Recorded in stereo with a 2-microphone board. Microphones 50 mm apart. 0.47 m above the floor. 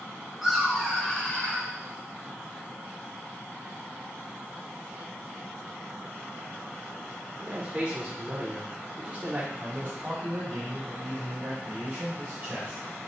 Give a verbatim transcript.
Yeah, his face was familiar. Is he still like the most popular game of the evening recreation is chess.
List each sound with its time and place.
0.4 s laughter: centre (ahead or behind), 1.1 m; by 1.7 s 35° left (ahead or behind), 1.4 m
7.4 s a man speaking: 25° right (ahead or behind), 0.8 m
9.6 s a man speaking: 50° right (ahead or behind), 1.6 m